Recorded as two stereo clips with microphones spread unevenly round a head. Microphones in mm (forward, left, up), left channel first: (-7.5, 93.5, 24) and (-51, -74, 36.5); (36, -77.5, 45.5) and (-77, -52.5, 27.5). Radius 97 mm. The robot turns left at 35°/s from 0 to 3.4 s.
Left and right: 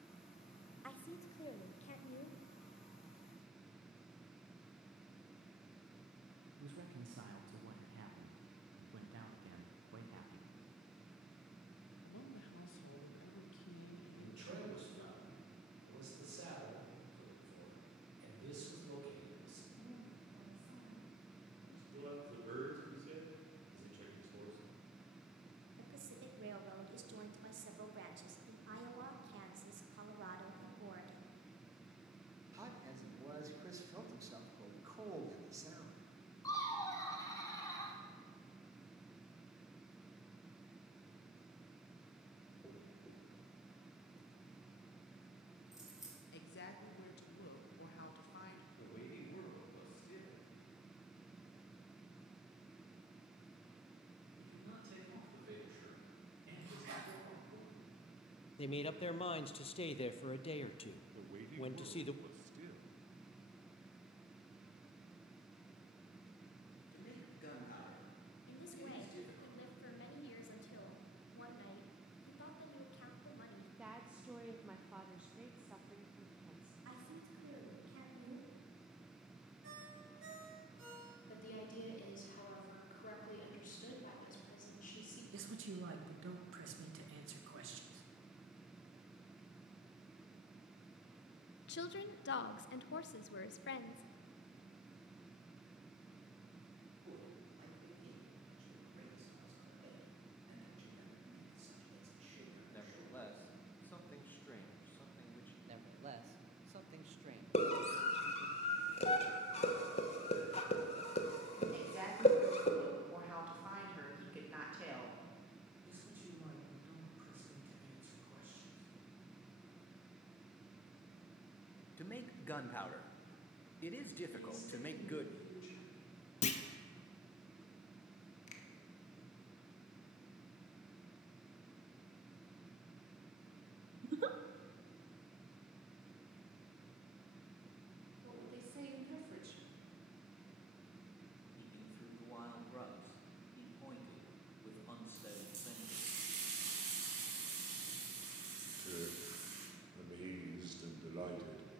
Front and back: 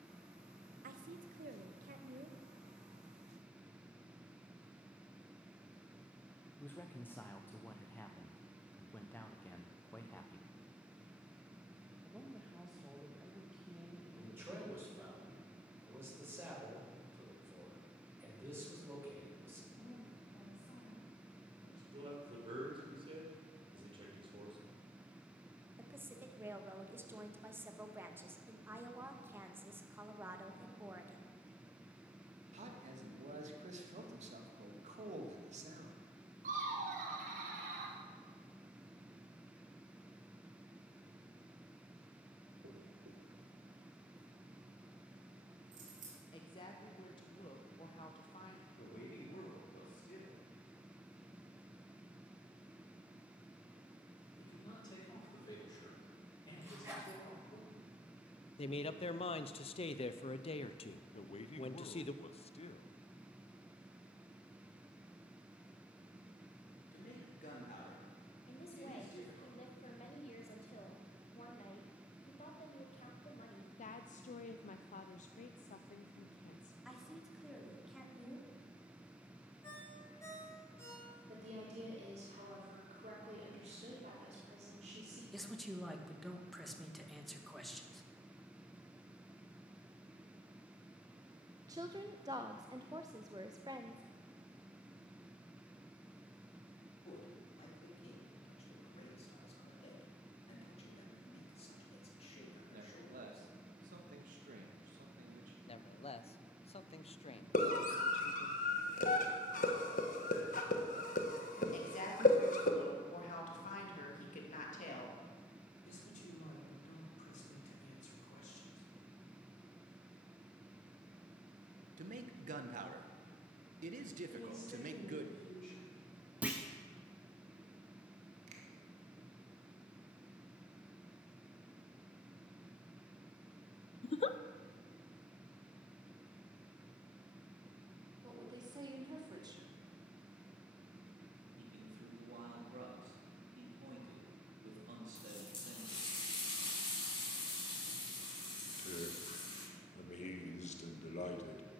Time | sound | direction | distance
0.8 | a woman speaking | 160° left | 0.9 m
6.6 | a man speaking | 90° right | 0.8 m
12.0 | a woman speaking | 75° left | 1.4 m
14.1 | a man speaking | 120° right | 7 m
19.7 | a woman speaking | 45° right | 4 m
21.9 | a man speaking | 150° right | 4.5 m
25.8 | a woman speaking | 120° right | 1.9 m
32.5 | a man speaking | 175° right | 2 m
36.4 | laughter | 145° left | 3.5 m
42.6 | a dropped coin | 170° left | 6 m
46.3 | a woman speaking | 50° left | 1.0 m
48.8 | a man speaking | 25° left | 2.5 m
54.4 | a man speaking | 65° right | 6 m
56.6 | a zipper | 120° right | 7 m
58.6 | a man speaking | 25° left | 0.5 m
61.1 | a man speaking | 50° right | 0.6 m
66.9 | a man speaking | 30° left | 3 m
68.5 | a woman speaking | 45° left | 1.3 m
73.8 | a woman speaking | 20° right | 0.5 m
76.8 | a woman speaking | 105° right | 3 m
79.6 | a ringtone | 80° right | 6.5 m
81.3 | a woman speaking | 120° left | 3.5 m
85.3 | a man speaking | 105° right | 2 m
91.7 | a woman speaking | 90° left | 0.5 m
97.0 | a man speaking | 45° right | 3.5 m
102.7 | a man speaking | 155° left | 1.3 m
105.7 | a man speaking | 50° right | 0.8 m
107.5 | a scream | 15° left | 1.5 m
111.7 | a woman speaking | 20° right | 2.5 m
115.8 | a man speaking | 25° right | 3.5 m
122.0 | a man speaking | 155° left | 1.0 m
124.3 | a woman speaking | 75° left | 4 m
126.4 | a clunk | 80° left | 0.6 m
128.5 | a finger snap | 125° left | 1.3 m
134.0 | a giggle | 50° right | 0.5 m
138.2 | a woman speaking | 140° right | 3 m
141.6 | a man speaking | 155° left | 2.5 m
145.2 | a running tap | 55° right | 5 m
148.7 | a man speaking | 35° right | 1.7 m